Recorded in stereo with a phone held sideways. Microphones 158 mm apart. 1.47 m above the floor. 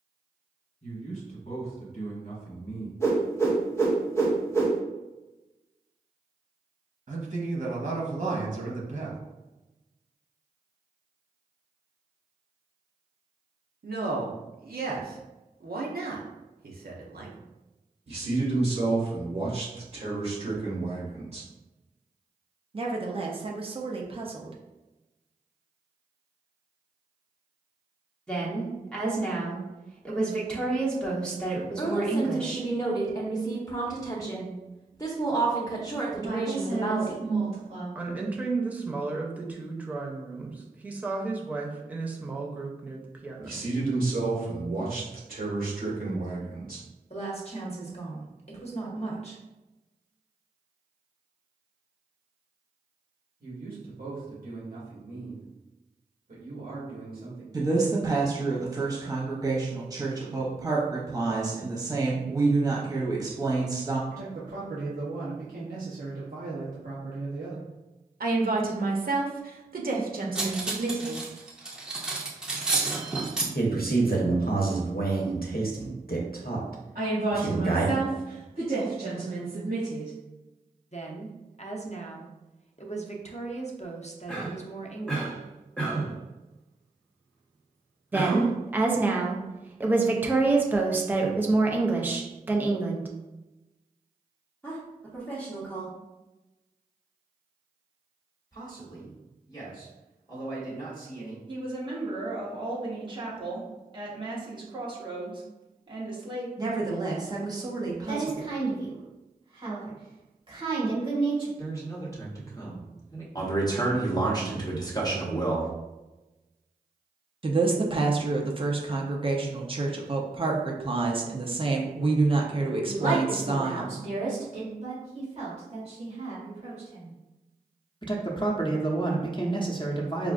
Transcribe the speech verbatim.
You used to boast of doing nothing mean. I'm thinking that a lot of lions are in the battle. No, yes. Why not? He said at length. He seated himself and watched the terror-stricken wagons. Nevertheless, I was sorely puzzled. Then, as now, it was Victoria's boast that it was Early more English. To be noted and receive prompt attention. This will often cut short the duration of the melody. On entering the smaller of the two drawing rooms, he saw his wife in a small group near the piano. He seated himself and watched the terror-stricken wagons. The last chance is gone. It was not much. You used to boast of doing nothing mean, but you are doing something. To this the pastor of the First Congregational Church of Oak Park replies in the same "we do not care to explain" style. To protect the property of the one, it became necessary to violate the property of the other. I invited myself, the deaf gentleman submitted. He proceeds that in the pauses of weighing and tasting, Dick talked. I invited myself, the deaf gentleman submitted. Then, as now, it was Victoria's boast that it was more English. Then, as now, it was Victoria's boast that it was more English than England. Ah, a professional call. Possibly, yes, although I did not see any. He was a member of Albany Chapel at Massey's Crossroads and a slave. Nevertheless, I was sorely puzzled. That is kind of you. However, kind and good-natured. There is another time to come. On the return, he launched into a discussion of Will. To this the pastor of the First Congregational Church of Oak Park replies in the same "we do not care to explain" style. House, dearest, it, but he felt that she had reproached him. To protect the property of the one, it became necessary to violate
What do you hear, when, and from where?
0.8 s a man speaking: 45° left (ahead or behind), 1.5 m
3.0 s a whoosh: 20° left (ahead or behind), 0.9 m
7.1 s a man speaking: 55° right (ahead or behind), 0.9 m
13.8 s a man speaking: 75° right (ahead or behind), 0.8 m
18.1 s a man speaking: 40° right (ahead or behind), 1.6 m
22.7 s a woman speaking: 35° right (ahead or behind), 0.6 m
28.3 s a woman speaking: 5° left (ahead or behind), 1.0 m
31.8 s a woman speaking: 20° left (ahead or behind), 0.6 m
36.1 s a woman speaking: 40° right (ahead or behind), 1.5 m
38.0 s a woman speaking: 10° right (ahead or behind), 0.5 m
43.4 s a man speaking: 70° right (ahead or behind), 1.8 m
47.1 s a woman speaking: 45° left (ahead or behind), 1.0 m
53.4 s a man speaking: 70° right (ahead or behind), 1.9 m
57.5 s a woman speaking: 25° right (ahead or behind), 0.6 m
64.1 s a man speaking: 65° right (ahead or behind), 0.7 m
68.2 s a woman speaking: 70° right (ahead or behind), 0.7 m
70.3 s cutlery clinking: 5° right (ahead or behind), 0.6 m
73.5 s a man speaking: 75° left (ahead or behind), 0.7 m
77.0 s a woman speaking: 80° right, 1.8 m
80.9 s a woman speaking: 45° left (ahead or behind), 0.5 m
84.3 s a cough: 5° left (ahead or behind), 1.0 m
88.1 s a woman speaking: 10° right (ahead or behind), 0.6 m
94.6 s a woman speaking: 10° left (ahead or behind), 1.0 m
98.5 s a man speaking: 30° left (ahead or behind), 1.2 m
101.5 s a woman speaking: 30° right (ahead or behind), 1.1 m
106.6 s a woman speaking: 25° right (ahead or behind), 1.0 m
108.1 s a woman speaking: 35° right (ahead or behind), 1.8 m
111.6 s a man speaking: 20° left (ahead or behind), 1.0 m
113.3 s a man speaking: 25° left (ahead or behind), 1.0 m
117.4 s a woman speaking: 35° right (ahead or behind), 0.6 m
122.8 s a woman speaking: 55° right (ahead or behind), 1.8 m
124.8 s a woman speaking: 45° right (ahead or behind), 1.5 m
128.0 s a man speaking: 30° left (ahead or behind), 0.5 m